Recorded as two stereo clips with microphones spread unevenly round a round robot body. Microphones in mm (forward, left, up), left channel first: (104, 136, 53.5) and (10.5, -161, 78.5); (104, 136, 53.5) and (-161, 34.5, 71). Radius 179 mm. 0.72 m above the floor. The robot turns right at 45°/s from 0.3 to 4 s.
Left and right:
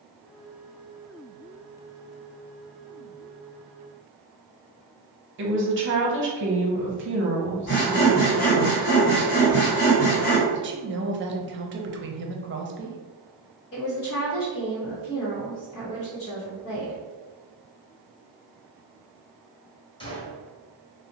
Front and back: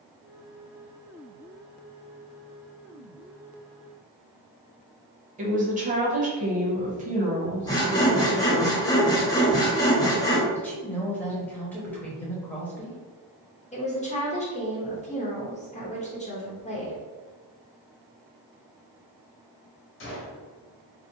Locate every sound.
5.4 s a woman speaking: 115° right, 1.0 m
7.7 s sawing: 100° left, 1.0 m
10.5 s a woman speaking: 60° right, 0.8 m
13.7 s a woman speaking: 75° left, 1.1 m
20.0 s a gunshot: 5° left, 1.4 m